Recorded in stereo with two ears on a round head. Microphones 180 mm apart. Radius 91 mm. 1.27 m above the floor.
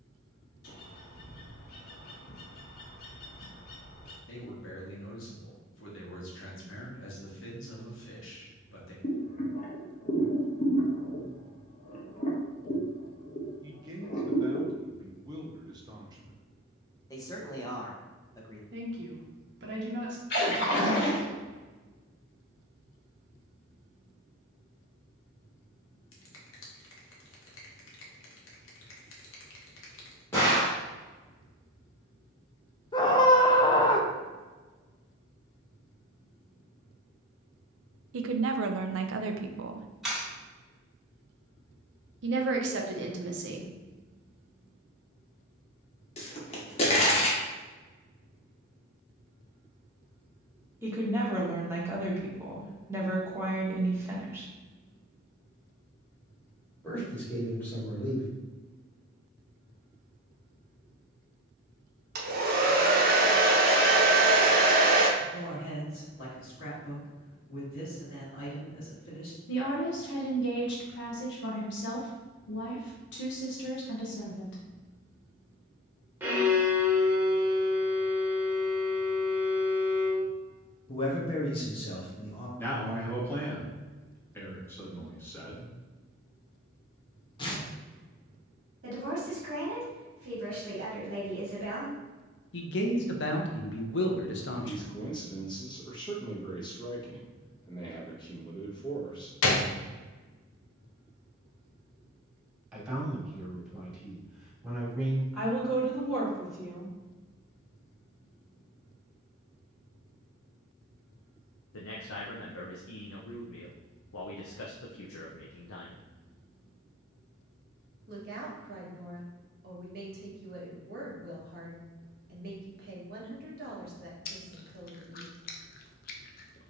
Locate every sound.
0.6 s a bird: 60° left (ahead or behind), 1.6 m
4.3 s a man speaking: 75° left (ahead or behind), 1.3 m
9.0 s boiling: 35° left (ahead or behind), 0.8 m
13.6 s a man speaking: 20° right (ahead or behind), 0.8 m
17.1 s a man speaking: 20° left (ahead or behind), 0.9 m
18.7 s a woman speaking: 60° right (ahead or behind), 1.3 m
20.3 s a splash: 65° left (ahead or behind), 1.8 m
26.1 s a finger snap: 70° left (ahead or behind), 1.0 m
30.3 s a gunshot: 15° left (ahead or behind), 1.6 m
32.9 s a scream: 25° left (ahead or behind), 0.7 m
38.1 s a woman speaking: 75° right (ahead or behind), 0.5 m
40.0 s a camera shutter: centre (ahead or behind), 1.5 m
42.2 s a woman speaking: 65° right (ahead or behind), 0.7 m
46.2 s a pop: 30° left (ahead or behind), 0.9 m
50.8 s a woman speaking: 15° right (ahead or behind), 1.1 m
56.8 s a man speaking: 10° left (ahead or behind), 1.8 m
62.1 s a hair dryer: 50° right (ahead or behind), 0.9 m
65.2 s a man speaking: 60° left (ahead or behind), 1.7 m
69.5 s a woman speaking: 65° left (ahead or behind), 0.9 m
76.2 s a violin: 10° right (ahead or behind), 1.0 m
80.9 s a man speaking: 30° left (ahead or behind), 0.8 m
82.6 s a man speaking: 10° left (ahead or behind), 1.3 m
87.4 s tearing paper: 25° left (ahead or behind), 0.9 m
88.8 s a woman speaking: 65° right (ahead or behind), 1.6 m
92.5 s a man speaking: 65° left (ahead or behind), 0.7 m
94.6 s a man speaking: 25° left (ahead or behind), 1.2 m
99.4 s a gunshot: 80° left, 0.6 m
102.7 s a man speaking: 5° right (ahead or behind), 1.8 m
105.3 s a woman speaking: centre (ahead or behind), 1.9 m
111.7 s a man speaking: 75° left (ahead or behind), 0.5 m
118.1 s a woman speaking: 50° right (ahead or behind), 1.4 m
124.2 s chewing: 50° left (ahead or behind), 0.5 m